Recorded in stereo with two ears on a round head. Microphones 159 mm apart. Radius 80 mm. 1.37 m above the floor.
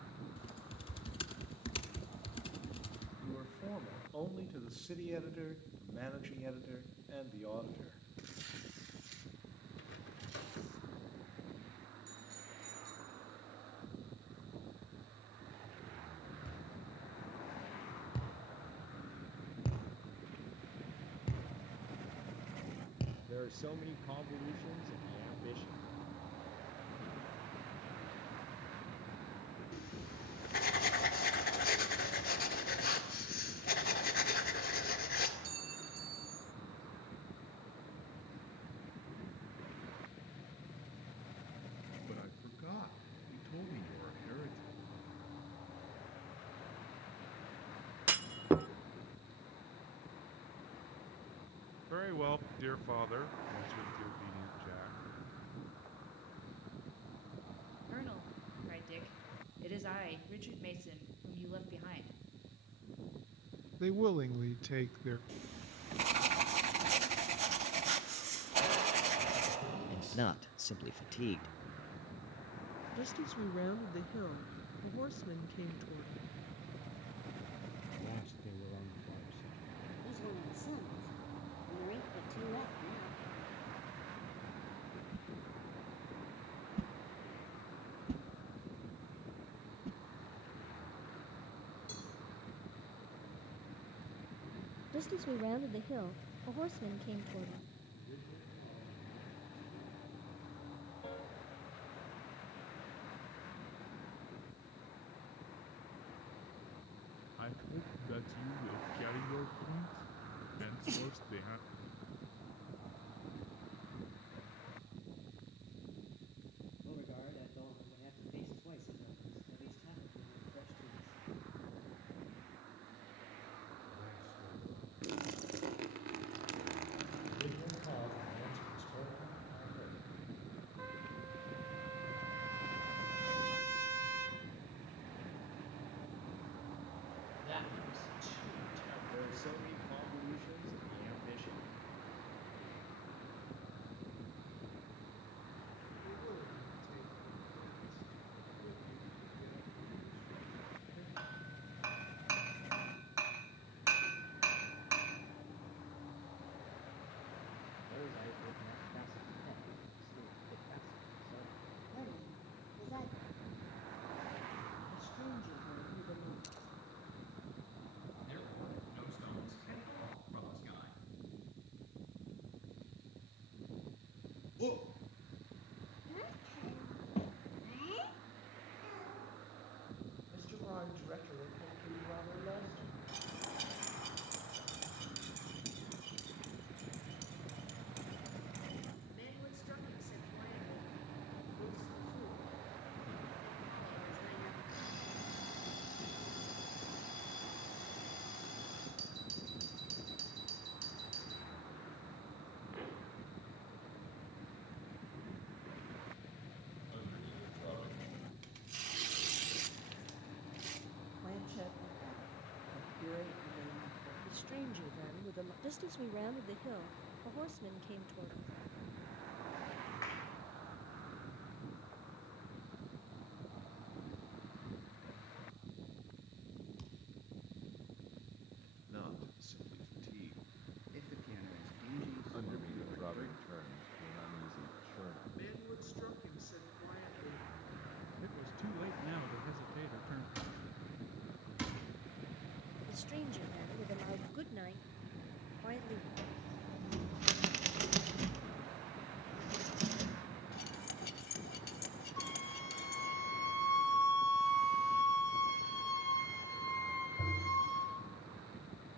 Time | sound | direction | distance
0.4 | typing on a keyboard | 30° left (ahead or behind) | 1.5 m
3.2 | a man speaking | centre (ahead or behind) | 3 m
8.2 | tearing paper | 65° right (ahead or behind) | 2.5 m
9.8 | a rattle | 70° left (ahead or behind) | 2.5 m
12.1 | a bicycle bell | 20° right (ahead or behind) | 7 m
16.4 | a thud | 30° left (ahead or behind) | 5 m
23.3 | a man speaking | 25° right (ahead or behind) | 0.7 m
29.7 | writing | 55° left (ahead or behind) | 2 m
35.4 | a clink | 55° right (ahead or behind) | 0.7 m
42.1 | a man speaking | 60° left (ahead or behind) | 2.5 m
48.1 | a clunk | 10° right (ahead or behind) | 0.5 m
51.9 | a man speaking | 70° right (ahead or behind) | 1.1 m
57.9 | a woman speaking | 45° right (ahead or behind) | 3 m
63.8 | a man speaking | 65° right (ahead or behind) | 0.6 m
65.3 | writing | 40° right (ahead or behind) | 1.6 m
68.6 | a drill | 40° right (ahead or behind) | 5.5 m
69.9 | a man speaking | 40° left (ahead or behind) | 0.5 m
73.0 | a woman speaking | 70° left (ahead or behind) | 0.7 m
77.8 | a man speaking | 35° left (ahead or behind) | 0.5 m
80.0 | a woman speaking | 35° left (ahead or behind) | 3 m
85.1 | a whoosh | 35° right (ahead or behind) | 1.0 m
91.9 | a cowbell | 10° left (ahead or behind) | 5.5 m
94.9 | a woman speaking | 25° right (ahead or behind) | 0.6 m
97.9 | a man speaking | 70° left (ahead or behind) | 4 m
101.0 | a piano | 30° left (ahead or behind) | 1.9 m
107.4 | a woman speaking | 70° left (ahead or behind) | 0.6 m
110.6 | a sneeze | 15° right (ahead or behind) | 1.0 m
116.8 | a man speaking | 40° left (ahead or behind) | 2.5 m
123.7 | a man speaking | 65° right (ahead or behind) | 4.5 m
125.0 | a splash | 55° right (ahead or behind) | 1.6 m
127.2 | a man speaking | 35° left (ahead or behind) | 6 m
130.8 | a trumpet | 15° right (ahead or behind) | 3 m
137.4 | a woman speaking | 40° right (ahead or behind) | 7 m
139.1 | a man speaking | 55° right (ahead or behind) | 2.5 m
146.0 | a man speaking | 75° left (ahead or behind) | 4.5 m
151.2 | hammering | 15° right (ahead or behind) | 4 m
157.9 | a man speaking | 45° left (ahead or behind) | 1.8 m
161.9 | a woman speaking | 20° left (ahead or behind) | 4 m
164.9 | a woman speaking | 60° left (ahead or behind) | 2 m
166.4 | scissors | 75° left (ahead or behind) | 4.5 m
168.3 | a man speaking | 65° left (ahead or behind) | 9.5 m
174.6 | a shout | 55° left (ahead or behind) | 2.5 m
176.1 | a child speaking | 35° left (ahead or behind) | 0.9 m
178.8 | a child speaking | 45° right (ahead or behind) | 9 m
180.3 | a woman speaking | 10° right (ahead or behind) | 5.5 m
183.1 | cutlery clinking | 65° right (ahead or behind) | 4 m
189.1 | a woman speaking | 65° left (ahead or behind) | 5.5 m
194.7 | an alarm clock | 45° left (ahead or behind) | 9.5 m
199.0 | a doorbell | 30° right (ahead or behind) | 6 m
202.7 | a pop | 15° right (ahead or behind) | 2.5 m
206.9 | a man speaking | 35° left (ahead or behind) | 8 m
208.3 | tearing paper | 45° right (ahead or behind) | 1.3 m
211.2 | a woman speaking | 15° right (ahead or behind) | 2.5 m
214.2 | a woman speaking | 10° right (ahead or behind) | 0.6 m
215.6 | a woman speaking | 35° right (ahead or behind) | 0.6 m
220.0 | a clap | 20° left (ahead or behind) | 6 m
226.8 | a thud | centre (ahead or behind) | 4 m
228.6 | a man speaking | 70° right (ahead or behind) | 3 m
230.9 | a man speaking | 65° right (ahead or behind) | 2.5 m
232.3 | a man speaking | 5° right (ahead or behind) | 1.3 m
235.3 | a woman speaking | 70° left (ahead or behind) | 3.5 m
238.2 | a man speaking | 85° right | 1.1 m
240.3 | an alarm clock | 10° right (ahead or behind) | 7.5 m
242.9 | a woman speaking | 40° right (ahead or behind) | 0.9 m
246.2 | a cupboard door | 40° right (ahead or behind) | 1.8 m
250.5 | cutlery clinking | 60° left (ahead or behind) | 1.6 m
252.2 | a flute | 15° left (ahead or behind) | 6 m
257.2 | tapping | 55° left (ahead or behind) | 5.5 m